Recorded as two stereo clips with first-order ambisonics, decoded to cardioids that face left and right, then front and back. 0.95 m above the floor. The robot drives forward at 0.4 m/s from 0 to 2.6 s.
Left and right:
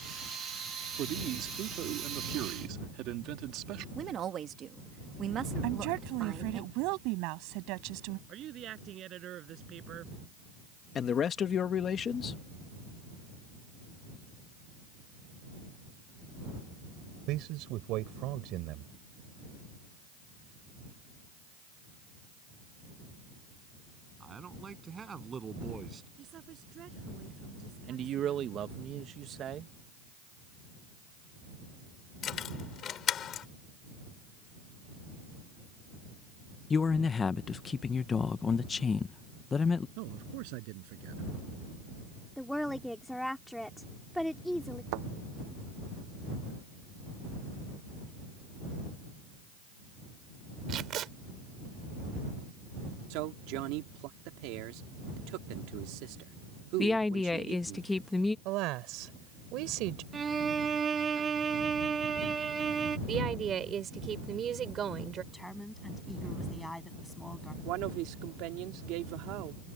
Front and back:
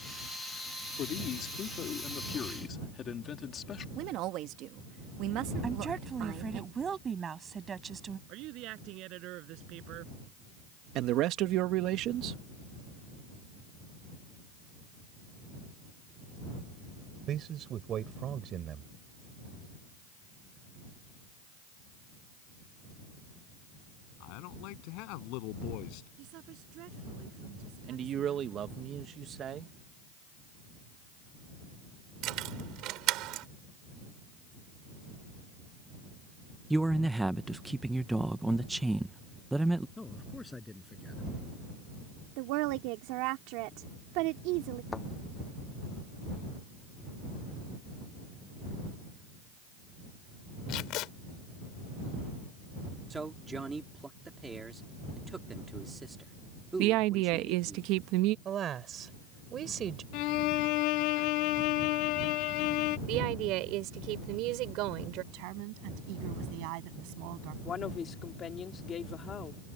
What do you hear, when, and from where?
1.0 s a man speaking: 45° right; by 3.9 s 60° right
4.0 s a woman speaking: 145° right
5.6 s a woman speaking: 110° right
8.3 s a woman speaking: 145° right
10.9 s a man speaking: 150° left
17.3 s a man speaking: 125° right
24.2 s a man speaking: 20° right
26.2 s a woman speaking: 145° right
27.9 s a man speaking: 135° right
32.2 s keys jangling: 145° left
36.7 s a man speaking: 105° left
40.0 s a man speaking: 80° right
42.4 s a woman speaking: 175° left
44.9 s a thud: 80° right
50.7 s tape being pulled: 35° right
53.1 s a man speaking: 100° right
56.8 s a woman speaking: 170° left
58.5 s a woman speaking: 120° right
60.1 s a violin: 20° right
63.1 s a woman speaking: 150° right
65.3 s a woman speaking: 175° left
67.6 s a woman speaking: 65° right